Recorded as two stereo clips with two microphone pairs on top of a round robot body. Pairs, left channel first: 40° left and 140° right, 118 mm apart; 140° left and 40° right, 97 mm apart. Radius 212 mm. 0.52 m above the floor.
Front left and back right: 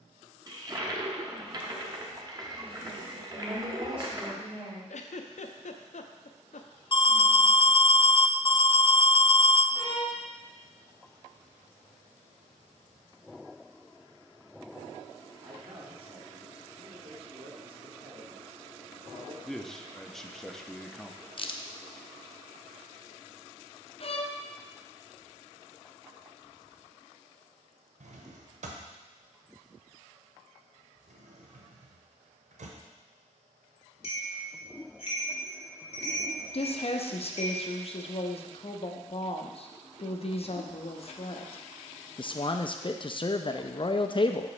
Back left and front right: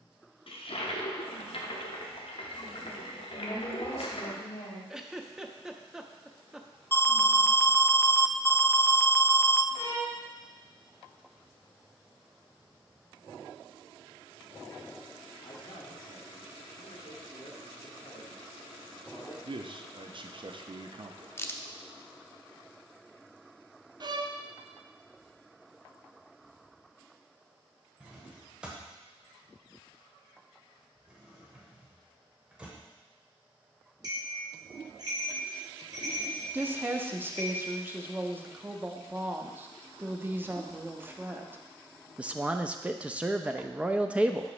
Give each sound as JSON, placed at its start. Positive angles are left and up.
{"t": 0.5, "sound": "a toilet flushing", "azimuth_deg": 165, "distance_m": 1.2}
{"t": 3.3, "sound": "a woman speaking", "azimuth_deg": -165, "distance_m": 4.0}
{"t": 4.9, "sound": "a giggle", "azimuth_deg": 45, "distance_m": 0.7}
{"t": 6.9, "sound": "an alarm", "azimuth_deg": 75, "distance_m": 0.8}
{"t": 9.7, "sound": "a violin", "azimuth_deg": -90, "distance_m": 3.5}
{"t": 15.4, "sound": "a man speaking", "azimuth_deg": -175, "distance_m": 2.5}
{"t": 19.4, "sound": "a man speaking", "azimuth_deg": -50, "distance_m": 1.0}
{"t": 21.4, "sound": "a crack", "azimuth_deg": 75, "distance_m": 0.9}
{"t": 24.0, "sound": "a violin", "azimuth_deg": 0, "distance_m": 0.8}
{"t": 28.0, "sound": "a drawer", "azimuth_deg": -120, "distance_m": 0.9}
{"t": 34.0, "sound": "a bell", "azimuth_deg": 5, "distance_m": 2.5}
{"t": 36.5, "sound": "a woman speaking", "azimuth_deg": 25, "distance_m": 1.2}
{"t": 42.2, "sound": "a man speaking", "azimuth_deg": 30, "distance_m": 0.7}